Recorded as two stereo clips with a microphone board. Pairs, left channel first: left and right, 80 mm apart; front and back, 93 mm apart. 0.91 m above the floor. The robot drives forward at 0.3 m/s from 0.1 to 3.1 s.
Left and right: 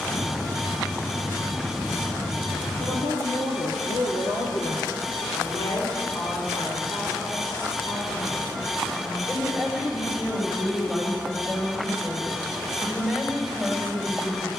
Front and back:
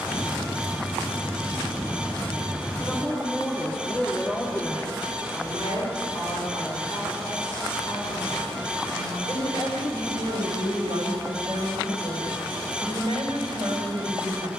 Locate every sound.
2.8 s a woman speaking: 65° left, 2.5 m; by 5.2 s 70° left, 2.5 m
5.3 s a woman speaking: 125° left, 6 m
9.3 s a woman speaking: 170° left, 3.5 m